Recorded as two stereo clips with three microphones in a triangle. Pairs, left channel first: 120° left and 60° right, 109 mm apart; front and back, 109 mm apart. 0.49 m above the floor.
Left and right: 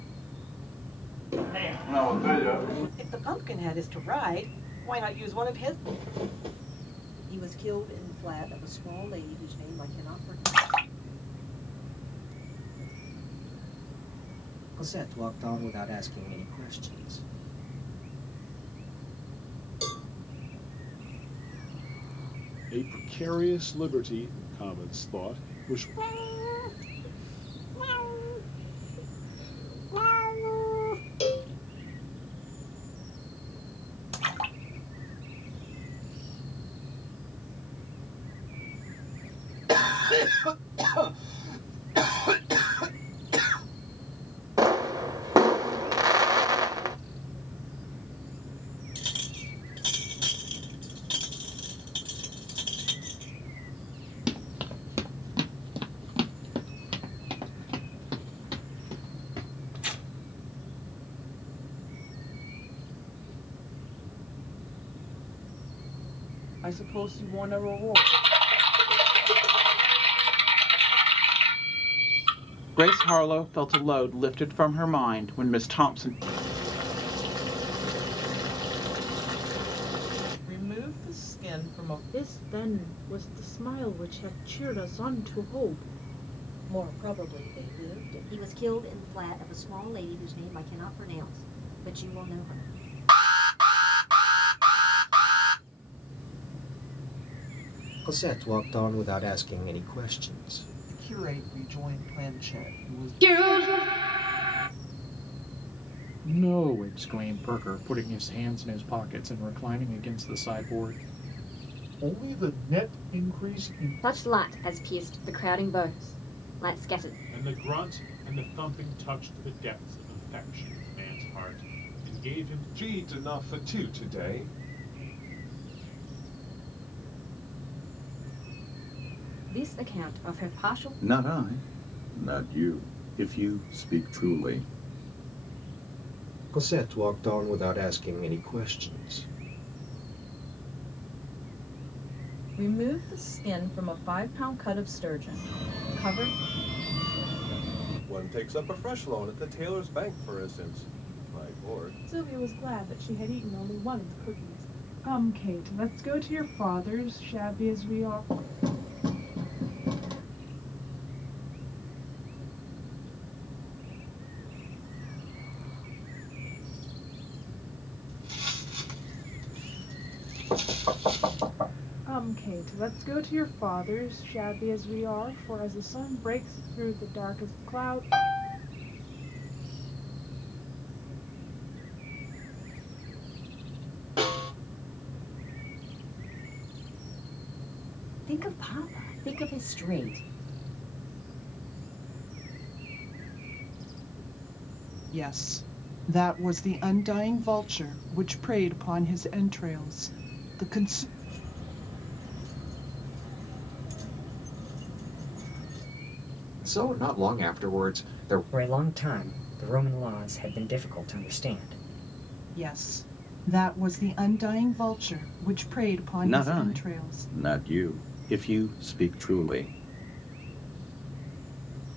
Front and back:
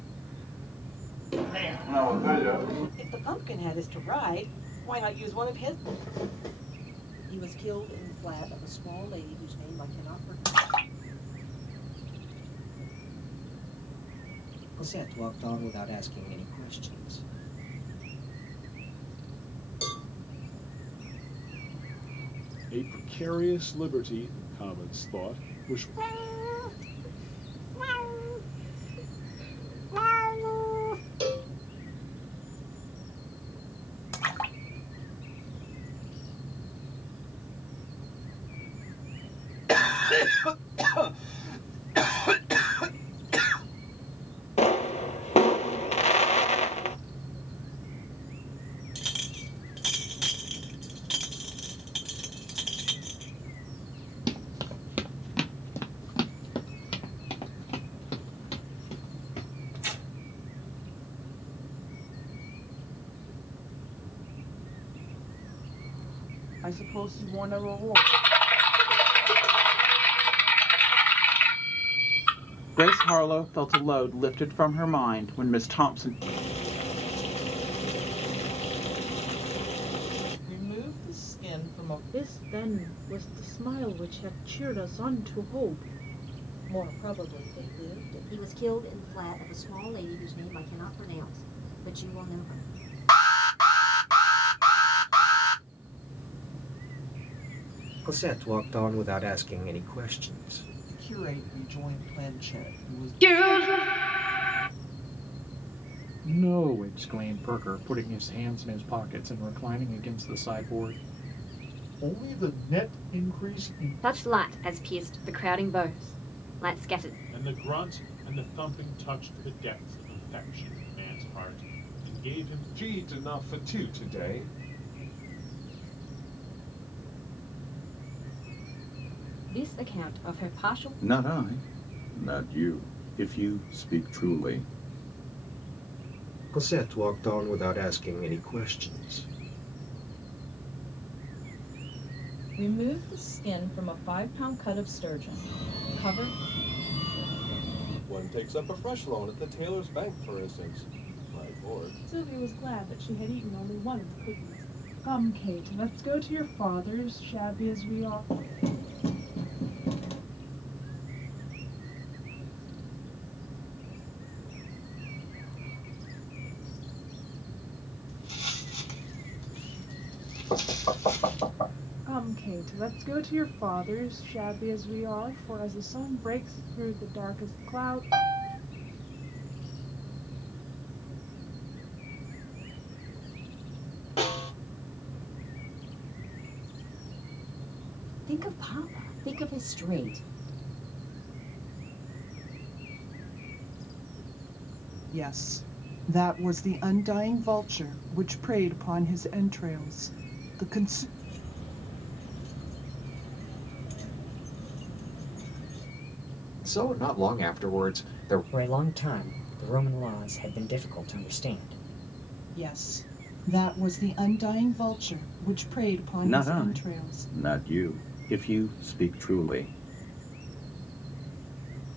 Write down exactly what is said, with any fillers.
If the Pumpkinhead is to ride, why not use one of his? He was killed in the flat of a small lady whose name I cannot forget. Cosette walked on without asking any questions. A precarious liberty, Commons thought, which... I suppose you want a reward. Grace Harlow felt a load lifted from her mind when Miss Thompson removed the skin from a... This, then, was the smile which had cheered us on to hope. More probably they lived. He was killed in the flat of a small lady whose name I cannot pronounce, but you will know her. Cosette walked on without asking any questions. The curate rejoined Planchet, who was... No, exclaimed Perker, putting his hands in his pockets and reclining against the sideboard. Only the net increase in... Such light as pierced the crowding bows, light scattered. And the grunt and the thumping touched the depths of affection in the man's heart, and gave him feed enough for two today. This account of her partial... Not I, not you, if you speak truly. Cosette walked on without asking any questions. Remove the skin from a five-pound cut of sturgeon. Cover... One takes up a fresh loan at the Taylor's Bank, for instance. My lord. Sylvia was glad that she had eaten only one of the cookies. Come, Kate, let's go to your father's, shabby as we are. Come, Kate, let's go to your father's, shabby as we are, for as the sun breaks through the darkest cloud... Think of Papa. Think of his street. Yes, that was the undying vulture which preyed upon his entrails. The cons... So, not long afterwards, there... For a long time, the Roman laws had been difficult to understand. Yes, that was the undying vulture which preyed upon not his I, entrails. Not you, if you speak truly.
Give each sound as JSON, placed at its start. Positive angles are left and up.
{"t": 1.3, "sound": "laughter", "azimuth_deg": -85, "distance_m": 0.8}
{"t": 3.0, "sound": "a man speaking", "azimuth_deg": 10, "distance_m": 2.5}
{"t": 5.8, "sound": "crumpling", "azimuth_deg": -45, "distance_m": 1.3}
{"t": 7.3, "sound": "a woman speaking", "azimuth_deg": -15, "distance_m": 2.5}
{"t": 10.4, "sound": "a splash", "azimuth_deg": 35, "distance_m": 1.2}
{"t": 14.8, "sound": "a man speaking", "azimuth_deg": -10, "distance_m": 1.6}
{"t": 19.8, "sound": "a cowbell", "azimuth_deg": -30, "distance_m": 1.5}
{"t": 22.7, "sound": "a man speaking", "azimuth_deg": 55, "distance_m": 0.7}
{"t": 26.0, "sound": "a cat meowing", "azimuth_deg": 95, "distance_m": 0.6}
{"t": 31.2, "sound": "a cowbell", "azimuth_deg": 145, "distance_m": 0.8}
{"t": 34.1, "sound": "a splash", "azimuth_deg": -65, "distance_m": 0.9}
{"t": 39.7, "sound": "a cough", "azimuth_deg": -75, "distance_m": 1.2}
{"t": 44.6, "sound": "a pop", "azimuth_deg": 0, "distance_m": 0.5}
{"t": 49.0, "sound": "a clink", "azimuth_deg": -90, "distance_m": 1.1}
{"t": 54.3, "sound": "running footsteps", "azimuth_deg": -145, "distance_m": 0.8}
{"t": 59.7, "sound": "tearing paper", "azimuth_deg": -130, "distance_m": 1.0}
{"t": 66.6, "sound": "a woman speaking", "azimuth_deg": -145, "distance_m": 1.4}
{"t": 68.0, "sound": "typing on a keyboard", "azimuth_deg": -70, "distance_m": 0.7}
{"t": 72.8, "sound": "a woman speaking", "azimuth_deg": 40, "distance_m": 0.8}
{"t": 76.2, "sound": "boiling", "azimuth_deg": -5, "distance_m": 0.9}
{"t": 80.5, "sound": "a woman speaking", "azimuth_deg": 5, "distance_m": 2.5}
{"t": 82.1, "sound": "a woman speaking", "azimuth_deg": 165, "distance_m": 1.3}
{"t": 86.7, "sound": "a woman speaking", "azimuth_deg": -20, "distance_m": 2.5}
{"t": 88.3, "sound": "a woman speaking", "azimuth_deg": -35, "distance_m": 1.9}
{"t": 93.1, "sound": "an alarm", "azimuth_deg": -35, "distance_m": 1.0}
{"t": 98.0, "sound": "a man speaking", "azimuth_deg": 120, "distance_m": 0.9}
{"t": 100.9, "sound": "a woman speaking", "azimuth_deg": -20, "distance_m": 2.5}
{"t": 103.2, "sound": "singing", "azimuth_deg": -75, "distance_m": 0.7}
{"t": 106.2, "sound": "a man speaking", "azimuth_deg": -140, "distance_m": 0.8}
{"t": 112.0, "sound": "a man speaking", "azimuth_deg": -30, "distance_m": 1.8}
{"t": 114.0, "sound": "a woman speaking", "azimuth_deg": 105, "distance_m": 0.9}
{"t": 117.3, "sound": "a man speaking", "azimuth_deg": -20, "distance_m": 2.5}
{"t": 122.8, "sound": "a man speaking", "azimuth_deg": -40, "distance_m": 1.8}
{"t": 129.5, "sound": "a woman speaking", "azimuth_deg": -10, "distance_m": 1.1}
{"t": 131.0, "sound": "a man speaking", "azimuth_deg": -35, "distance_m": 1.1}
{"t": 136.5, "sound": "a man speaking", "azimuth_deg": -55, "distance_m": 1.0}
{"t": 142.6, "sound": "a woman speaking", "azimuth_deg": 5, "distance_m": 2.0}
{"t": 145.3, "sound": "a phone ringing", "azimuth_deg": 5, "distance_m": 2.5}
{"t": 148.1, "sound": "a man speaking", "azimuth_deg": -5, "distance_m": 2.5}
{"t": 152.1, "sound": "a woman speaking", "azimuth_deg": 5, "distance_m": 1.6}
{"t": 155.0, "sound": "a woman speaking", "azimuth_deg": 15, "distance_m": 2.0}
{"t": 158.3, "sound": "knocking", "azimuth_deg": -15, "distance_m": 1.1}
{"t": 168.1, "sound": "footsteps", "azimuth_deg": -20, "distance_m": 2.0}
{"t": 170.5, "sound": "knocking", "azimuth_deg": -20, "distance_m": 1.8}
{"t": 172.1, "sound": "a woman speaking", "azimuth_deg": 170, "distance_m": 1.3}
{"t": 178.1, "sound": "a piano", "azimuth_deg": -150, "distance_m": 1.1}
{"t": 184.2, "sound": "a snare drum", "azimuth_deg": -20, "distance_m": 1.7}
{"t": 188.3, "sound": "a woman speaking", "azimuth_deg": -175, "distance_m": 1.1}
{"t": 195.1, "sound": "a woman speaking", "azimuth_deg": -140, "distance_m": 0.7}
{"t": 201.2, "sound": "keys jangling", "azimuth_deg": -5, "distance_m": 1.3}
{"t": 206.6, "sound": "a man speaking", "azimuth_deg": -35, "distance_m": 1.2}
{"t": 208.5, "sound": "a man speaking", "azimuth_deg": -5, "distance_m": 2.5}
{"t": 212.6, "sound": "a woman speaking", "azimuth_deg": 15, "distance_m": 2.0}
{"t": 216.2, "sound": "a man speaking", "azimuth_deg": 25, "distance_m": 0.8}